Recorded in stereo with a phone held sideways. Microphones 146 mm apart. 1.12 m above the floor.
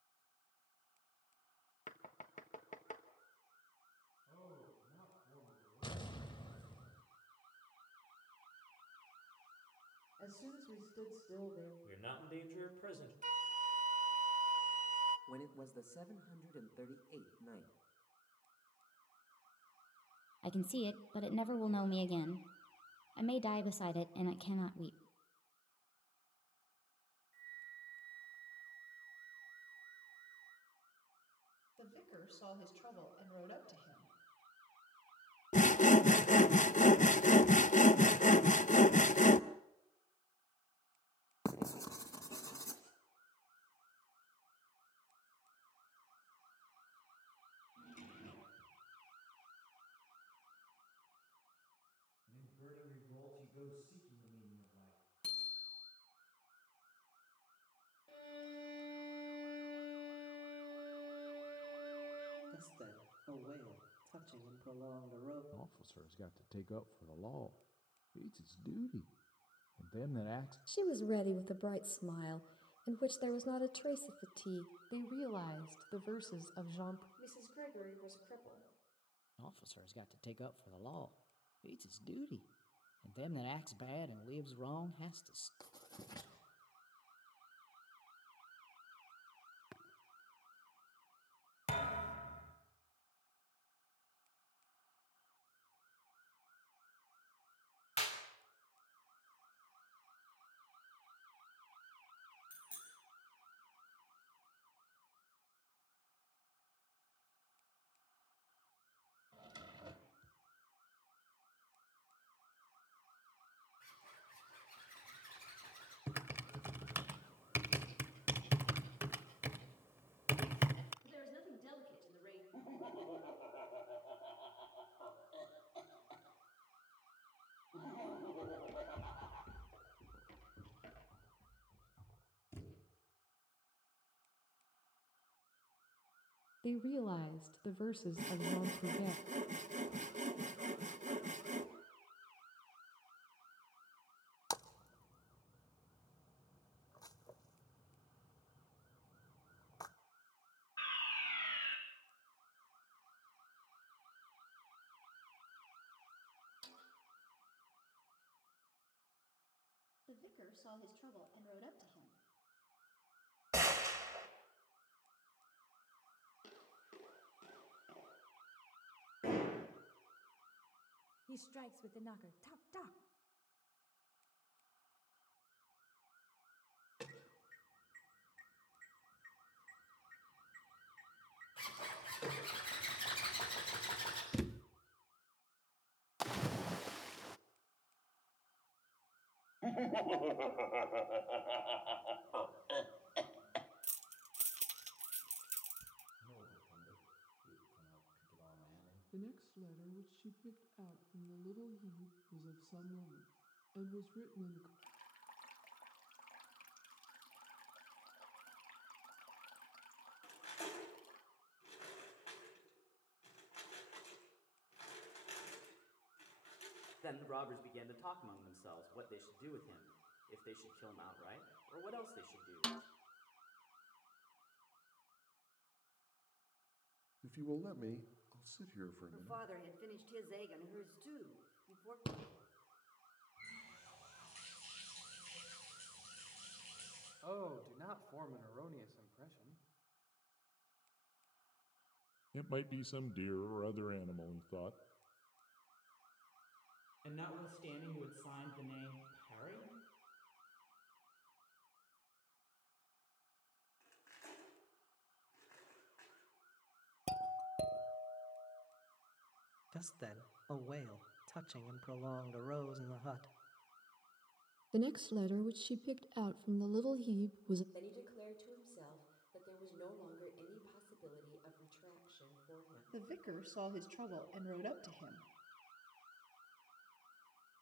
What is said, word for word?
As soon as we stood still there... We're not in danger at present. When it was the seven hundred thirty-eighth night. I can see it, but it never will know me again. I may die beside it, and I cannot weep. The vicar saw his trouble and rode up to him. Go seeking the meaning of life. Thus then, a wail, touching and prolonged, arose. The officer's got to take up for the law. It's his duty. And them that act. She was ready with a bright smile, in which there was not a trace of fatigue. They realized the verses of Jean. Missus Gregory was crippled. The officer's got to take up for the law. It's his duty. And them that acts bad and lives wrong has to... St- They realized the verses of Jean Prouvaire. The vicar saw his trouble and rode up to him. He strikes with the knocker. Tap, tap. The next letter which she picked out from the little heap was of some length, and was written in the... Then the robbers began to talk among themselves what they should do with him, if they should kill him outright, or what else they should do. If you will let me, I'll sit here for a minute. Her father had finished his egg and hers too, before... Oh, do not form an erroneous impression. It might be some deer or other animal, he thought. And notwithstanding who had signed the name Harry? Just then, a wail, touching and prolonged, arose in the hut. The next letter which she picked out from the little heap was... Then he declared to himself that there was no longer any possibility of retraction for him. The vicar saw his trouble and rode up to him.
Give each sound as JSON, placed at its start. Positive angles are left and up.
{"t": 1.9, "sound": "knocking", "side_deg": 65, "distance_m": 1.3}
{"t": 4.3, "sound": "a man speaking", "side_deg": 70, "distance_m": 9.0}
{"t": 5.8, "sound": "an explosion", "side_deg": 35, "distance_m": 1.0}
{"t": 10.2, "sound": "a woman speaking", "side_deg": 20, "distance_m": 3.0}
{"t": 11.8, "sound": "a man speaking", "side_deg": 85, "distance_m": 4.0}
{"t": 13.2, "sound": "a flute", "side_deg": -60, "distance_m": 1.2}
{"t": 15.3, "sound": "a man speaking", "side_deg": 20, "distance_m": 2.0}
{"t": 20.4, "sound": "a woman speaking", "side_deg": 40, "distance_m": 0.9}
{"t": 27.3, "sound": "a flute", "side_deg": 5, "distance_m": 1.8}
{"t": 31.8, "sound": "a woman speaking", "side_deg": 45, "distance_m": 5.0}
{"t": 35.5, "sound": "sawing", "side_deg": 60, "distance_m": 0.5}
{"t": 41.5, "sound": "writing", "side_deg": 25, "distance_m": 2.5}
{"t": 47.8, "sound": "a drawer", "side_deg": 65, "distance_m": 6.5}
{"t": 52.3, "sound": "a man speaking", "side_deg": 75, "distance_m": 7.5}
{"t": 55.2, "sound": "a bicycle bell", "side_deg": 5, "distance_m": 6.5}
{"t": 58.1, "sound": "a violin", "side_deg": 35, "distance_m": 5.5}
{"t": 62.5, "sound": "a man speaking", "side_deg": -35, "distance_m": 2.5}
{"t": 65.5, "sound": "a man speaking", "side_deg": 35, "distance_m": 0.5}
{"t": 70.7, "sound": "a woman speaking", "side_deg": 35, "distance_m": 1.1}
{"t": 74.9, "sound": "a woman speaking", "side_deg": 30, "distance_m": 1.3}
{"t": 77.2, "sound": "a woman speaking", "side_deg": 80, "distance_m": 3.5}
{"t": 79.4, "sound": "a man speaking", "side_deg": 40, "distance_m": 0.6}
{"t": 85.6, "sound": "writing", "side_deg": 30, "distance_m": 2.0}
{"t": 89.7, "sound": "tapping", "side_deg": -5, "distance_m": 1.1}
{"t": 91.7, "sound": "a thud", "side_deg": 55, "distance_m": 2.5}
{"t": 98.0, "sound": "a clap", "side_deg": 50, "distance_m": 3.0}
{"t": 102.5, "sound": "a bicycle bell", "side_deg": 80, "distance_m": 7.5}
{"t": 109.3, "sound": "a drawer", "side_deg": -30, "distance_m": 1.6}
{"t": 113.8, "sound": "a zipper", "side_deg": 85, "distance_m": 8.0}
{"t": 116.1, "sound": "typing on a keyboard", "side_deg": -15, "distance_m": 1.0}
{"t": 121.0, "sound": "a woman speaking", "side_deg": 30, "distance_m": 10.0}
{"t": 122.5, "sound": "laughter", "side_deg": 45, "distance_m": 3.5}
{"t": 128.4, "sound": "running footsteps", "side_deg": 65, "distance_m": 4.5}
{"t": 132.5, "sound": "a thud", "side_deg": 15, "distance_m": 3.5}
{"t": 136.6, "sound": "a woman speaking", "side_deg": 35, "distance_m": 0.9}
{"t": 138.2, "sound": "sawing", "side_deg": -55, "distance_m": 1.1}
{"t": 144.5, "sound": "a splash", "side_deg": 25, "distance_m": 0.6}
{"t": 150.8, "sound": "a fire alarm", "side_deg": 30, "distance_m": 4.5}
{"t": 156.6, "sound": "a snare drum", "side_deg": -35, "distance_m": 3.5}
{"t": 160.1, "sound": "a woman speaking", "side_deg": 35, "distance_m": 2.0}
{"t": 163.5, "sound": "a gunshot", "side_deg": -20, "distance_m": 3.0}
{"t": 166.4, "sound": "footsteps", "side_deg": 70, "distance_m": 8.5}
{"t": 169.2, "sound": "hammering", "side_deg": 85, "distance_m": 8.0}
{"t": 171.3, "sound": "a woman speaking", "side_deg": 20, "distance_m": 1.5}
{"t": 177.0, "sound": "an alarm", "side_deg": -5, "distance_m": 3.5}
{"t": 181.6, "sound": "a zipper", "side_deg": 40, "distance_m": 7.5}
{"t": 184.3, "sound": "a thud", "side_deg": 0, "distance_m": 0.6}
{"t": 186.2, "sound": "a splash", "side_deg": 0, "distance_m": 0.6}
{"t": 189.6, "sound": "laughter", "side_deg": 10, "distance_m": 0.7}
{"t": 193.8, "sound": "keys jangling", "side_deg": -55, "distance_m": 0.5}
{"t": 196.2, "sound": "a man speaking", "side_deg": 25, "distance_m": 6.0}
{"t": 199.1, "sound": "a woman speaking", "side_deg": 0, "distance_m": 1.3}
{"t": 204.8, "sound": "dripping", "side_deg": 80, "distance_m": 2.0}
{"t": 210.2, "sound": "cutlery clinking", "side_deg": 50, "distance_m": 5.0}
{"t": 217.0, "sound": "a man speaking", "side_deg": 20, "distance_m": 3.0}
{"t": 222.6, "sound": "a snare drum", "side_deg": 5, "distance_m": 0.6}
{"t": 227.2, "sound": "a man speaking", "side_deg": -15, "distance_m": 1.5}
{"t": 229.1, "sound": "a woman speaking", "side_deg": -10, "distance_m": 3.0}
{"t": 232.1, "sound": "a rattle", "side_deg": 40, "distance_m": 3.5}
{"t": 233.4, "sound": "a running tap", "side_deg": 50, "distance_m": 8.5}
{"t": 237.2, "sound": "a man speaking", "side_deg": -25, "distance_m": 1.8}
{"t": 242.3, "sound": "a man speaking", "side_deg": 40, "distance_m": 0.7}
{"t": 247.0, "sound": "a woman speaking", "side_deg": 60, "distance_m": 4.0}
{"t": 253.8, "sound": "cutlery clinking", "side_deg": 20, "distance_m": 5.0}
{"t": 257.1, "sound": "a doorbell", "side_deg": -55, "distance_m": 1.3}
{"t": 259.7, "sound": "a man speaking", "side_deg": -5, "distance_m": 0.8}
{"t": 264.7, "sound": "a woman speaking", "side_deg": -35, "distance_m": 0.7}
{"t": 267.7, "sound": "a woman speaking", "side_deg": 30, "distance_m": 4.5}
{"t": 272.9, "sound": "a woman speaking", "side_deg": -60, "distance_m": 1.2}